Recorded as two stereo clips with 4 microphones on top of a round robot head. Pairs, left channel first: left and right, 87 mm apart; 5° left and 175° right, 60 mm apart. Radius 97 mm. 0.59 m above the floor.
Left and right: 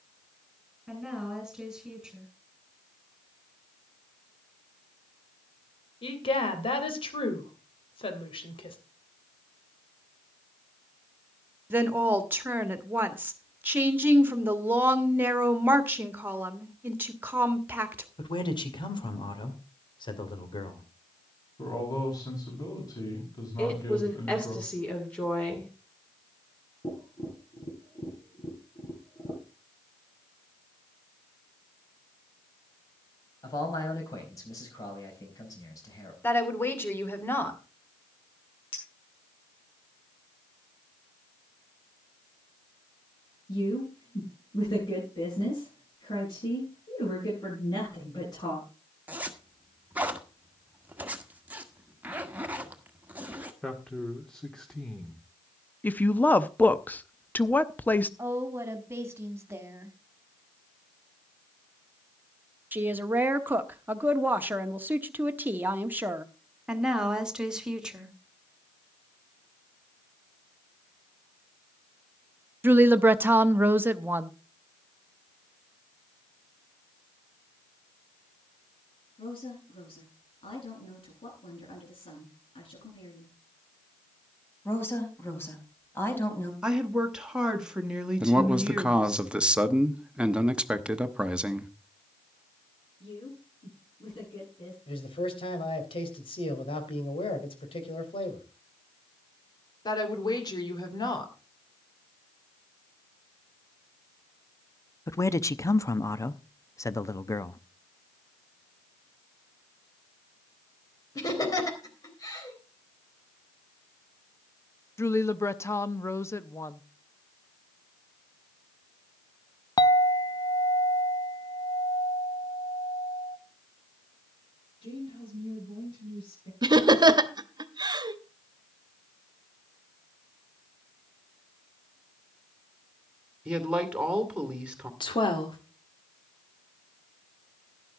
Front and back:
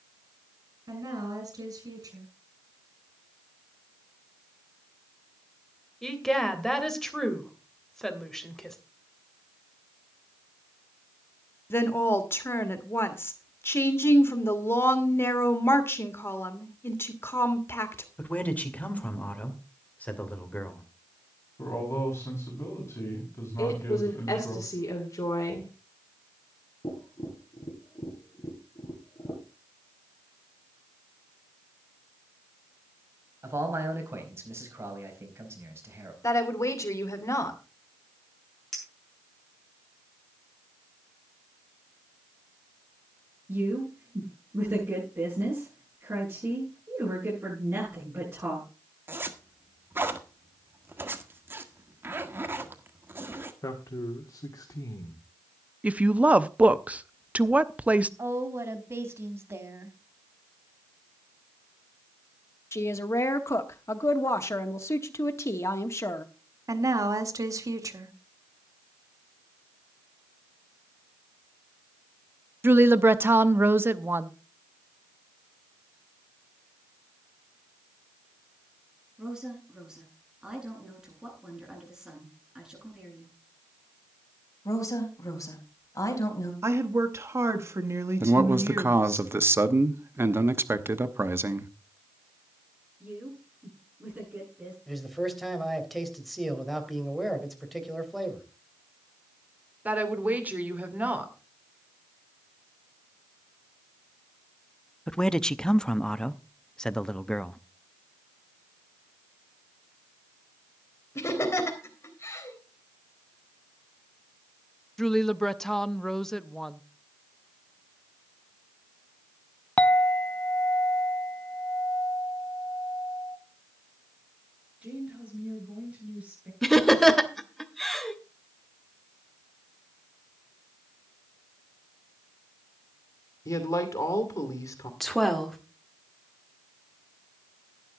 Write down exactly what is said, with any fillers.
And now as to his future. "Egad, that is true," said Lucian, kissing. Then all turn at once, changing from the long narrow marching column into compact. "But where did she come from, Otto?" said the little girl. For although sensibility does not It was an ecstasy of joy. Of all my own acquaintance, Missus Crawley, I think, comes nearest to heroin. That I would wager you have not. "You? With a good business?" cried she. "You were good for nothing but talk." Chapter sixteen. "If you love books, to what place—" "Oh, what a basting's there!" "She is a rare cook, a good washer, and will suit you to a T, I am sure." And now as to his future. Julie Le Breton rose at once. "Rosa, Rosa, I don't know to what wonder under the sun I shall compare you. Rosa, Rosa, I don't know—" "I had worked hard for nearly two years." "And what was the cause of this sudden and unexpected uprising?" "You? With a good business?" "It is the first time I have tasted seal without being aware of its particular flavor." "That I would wager you have not." "But where did she come from, Otto?" said the little girl. Julie Le Breton rose at once. "Jane tells me you're going to New Spain." He had liked all police com- Twelve.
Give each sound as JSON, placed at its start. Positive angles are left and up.
{"t": 0.9, "sound": "a woman speaking", "azimuth_deg": -175, "distance_m": 7.0}
{"t": 6.0, "sound": "a woman speaking", "azimuth_deg": 85, "distance_m": 3.0}
{"t": 11.7, "sound": "a woman speaking", "azimuth_deg": -30, "distance_m": 1.9}
{"t": 18.2, "sound": "a man speaking", "azimuth_deg": 65, "distance_m": 2.5}
{"t": 21.6, "sound": "a man speaking", "azimuth_deg": 45, "distance_m": 5.5}
{"t": 23.6, "sound": "a woman speaking", "azimuth_deg": 15, "distance_m": 2.5}
{"t": 26.8, "sound": "tapping", "azimuth_deg": 40, "distance_m": 3.5}
{"t": 33.4, "sound": "a man speaking", "azimuth_deg": 140, "distance_m": 5.0}
{"t": 36.2, "sound": "a woman speaking", "azimuth_deg": 25, "distance_m": 3.0}
{"t": 38.7, "sound": "a clink", "azimuth_deg": 85, "distance_m": 6.5}
{"t": 43.5, "sound": "a woman speaking", "azimuth_deg": 135, "distance_m": 9.0}
{"t": 49.1, "sound": "a zipper", "azimuth_deg": -150, "distance_m": 1.6}
{"t": 53.6, "sound": "a man speaking", "azimuth_deg": 5, "distance_m": 1.5}
{"t": 55.8, "sound": "a woman speaking", "azimuth_deg": 140, "distance_m": 0.8}
{"t": 58.2, "sound": "a woman speaking", "azimuth_deg": -145, "distance_m": 2.0}
{"t": 62.7, "sound": "a woman speaking", "azimuth_deg": -25, "distance_m": 1.1}
{"t": 66.7, "sound": "a woman speaking", "azimuth_deg": -170, "distance_m": 1.8}
{"t": 72.6, "sound": "a woman speaking", "azimuth_deg": -145, "distance_m": 0.8}
{"t": 79.2, "sound": "a woman speaking", "azimuth_deg": 105, "distance_m": 9.0}
{"t": 84.7, "sound": "a woman speaking", "azimuth_deg": 25, "distance_m": 4.0}
{"t": 86.6, "sound": "a woman speaking", "azimuth_deg": -170, "distance_m": 1.6}
{"t": 88.2, "sound": "a man speaking", "azimuth_deg": -160, "distance_m": 1.0}
{"t": 93.0, "sound": "a woman speaking", "azimuth_deg": 125, "distance_m": 9.5}
{"t": 94.9, "sound": "a man speaking", "azimuth_deg": 95, "distance_m": 3.0}
{"t": 99.8, "sound": "a woman speaking", "azimuth_deg": 125, "distance_m": 2.5}
{"t": 105.1, "sound": "a man speaking", "azimuth_deg": 75, "distance_m": 0.8}
{"t": 111.2, "sound": "laughter", "azimuth_deg": 45, "distance_m": 3.5}
{"t": 115.0, "sound": "a woman speaking", "azimuth_deg": 80, "distance_m": 0.8}
{"t": 119.8, "sound": "a clink", "azimuth_deg": 70, "distance_m": 0.8}
{"t": 124.8, "sound": "a woman speaking", "azimuth_deg": 115, "distance_m": 9.0}
{"t": 126.6, "sound": "laughter", "azimuth_deg": -80, "distance_m": 1.2}
{"t": 133.4, "sound": "a man speaking", "azimuth_deg": -15, "distance_m": 2.5}
{"t": 135.0, "sound": "a woman speaking", "azimuth_deg": 90, "distance_m": 2.0}